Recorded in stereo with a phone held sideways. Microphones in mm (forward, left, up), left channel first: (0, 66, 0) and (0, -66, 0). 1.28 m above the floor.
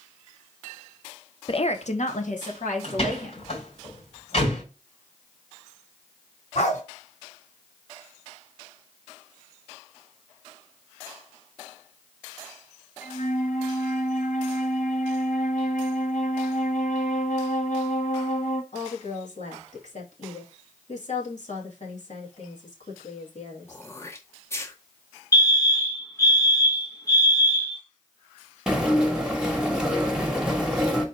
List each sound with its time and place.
1.5 s a woman speaking: 45° left (ahead or behind), 0.5 m; by 3.5 s 80° left, 2 m
2.8 s a door slam: 50° left (ahead or behind), 3 m
6.5 s a dog barking: 60° left (ahead or behind), 3 m
13.0 s a flute: 75° left (ahead or behind), 0.8 m
18.7 s a woman speaking: 65° left (ahead or behind), 2 m
23.7 s throat clearing: 20° left (ahead or behind), 0.9 m
25.3 s a fire alarm: 25° left (ahead or behind), 1.1 m
28.7 s dishes clattering: 5° right (ahead or behind), 1.0 m